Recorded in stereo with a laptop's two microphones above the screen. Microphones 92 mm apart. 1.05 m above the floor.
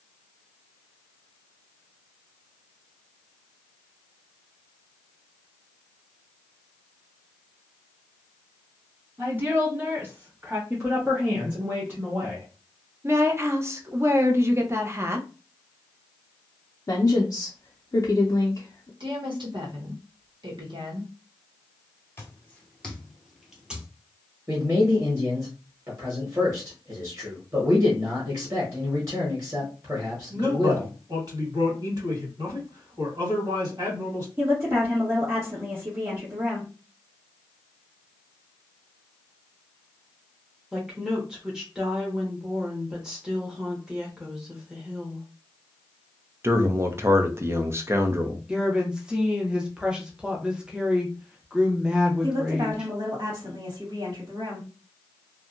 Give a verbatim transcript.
My dear old nurse! Crackney put up her hands and waved him away. "May I ask where did you get that hat?" "Vengeance," repeated Link. "Dear Mister Bevan," it began. We'd made the Indians a present first, it is true, but we did not expect any return except, perhaps, goodwill. Nobody ought to be brought into a hypnotic or otherwise abnormal... He looked about him a little absently as he re-entered the room. Like notes which die when born, but still haunt the echoes of the hill. Durham looked hard at the young scoundrel. Garabin, seeing his precious plot miscarry, grew mad with rage. He looked rage. about him a little absently as he re-entered the room.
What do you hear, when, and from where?
9.2 s a woman speaking: 25° right (ahead or behind), 1.7 m
10.7 s a woman speaking: 20° right (ahead or behind), 0.9 m
13.0 s a woman speaking: 30° right (ahead or behind), 0.5 m
16.9 s a woman speaking: 35° left (ahead or behind), 0.6 m
19.0 s a woman speaking: 65° right (ahead or behind), 1.1 m
22.2 s footsteps: 25° left (ahead or behind), 1.1 m; by 23.9 s 10° right (ahead or behind), 1.3 m
24.5 s a man speaking: 40° right (ahead or behind), 1.0 m
30.3 s a man speaking: 50° right (ahead or behind), 1.9 m
34.4 s a woman speaking: 25° right (ahead or behind), 1.3 m
40.7 s a woman speaking: 5° right (ahead or behind), 1.1 m
46.4 s a man speaking: 30° right (ahead or behind), 0.6 m
48.5 s a woman speaking: 10° right (ahead or behind), 0.6 m
52.2 s a woman speaking: 55° right (ahead or behind), 1.9 m